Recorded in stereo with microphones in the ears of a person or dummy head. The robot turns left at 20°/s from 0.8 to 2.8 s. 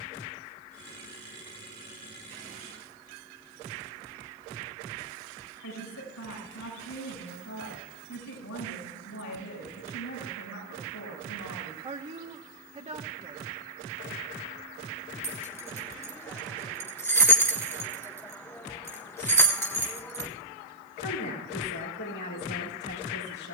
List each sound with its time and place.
5.6 s a woman speaking: 85° left, 6 m
11.8 s a woman speaking: 25° right (ahead or behind), 1.1 m
15.2 s keys jangling: 10° left (ahead or behind), 0.6 m
21.0 s a woman speaking: 80° left, 3 m